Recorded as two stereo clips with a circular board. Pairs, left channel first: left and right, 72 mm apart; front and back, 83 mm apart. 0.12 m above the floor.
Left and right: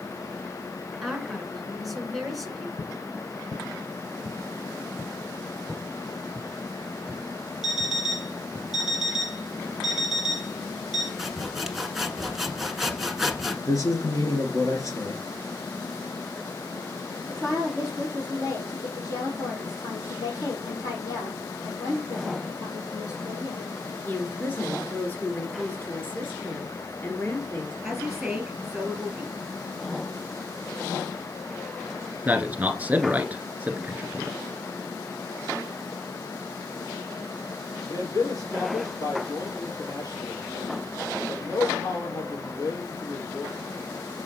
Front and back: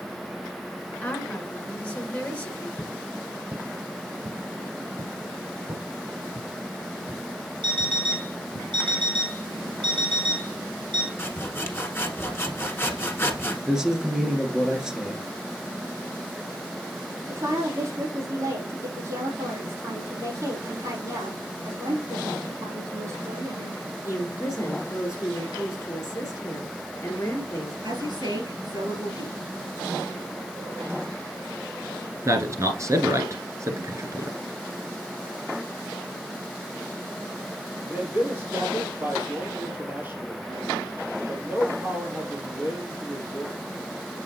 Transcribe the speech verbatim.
Our problem is so very simple. This is the meaning of what I say. It's not like this group is late to get the jail authorities time to vacate and tighten up. As one person happened to Mister Lee. He imprisoned those who refused to assist him, and rampage. As you say, so it will be. That is not said right, said the picture. It had been established by joint international, but no power had been willing to resist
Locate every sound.
1.0 s a woman speaking: straight ahead, 1.4 m
2.8 s footsteps: 70° left, 1.0 m; by 8.6 s 175° left, 4 m
7.6 s an alarm clock: straight behind, 1.9 m
11.2 s sawing: 5° right, 1.0 m
13.7 s a man speaking: 100° left, 1.7 m
17.3 s a woman speaking: 125° left, 4 m
24.0 s a woman speaking: 35° left, 1.6 m
27.8 s a woman speaking: 175° right, 2 m
32.2 s a man speaking: 155° right, 1.5 m
37.9 s a man speaking: 115° left, 3 m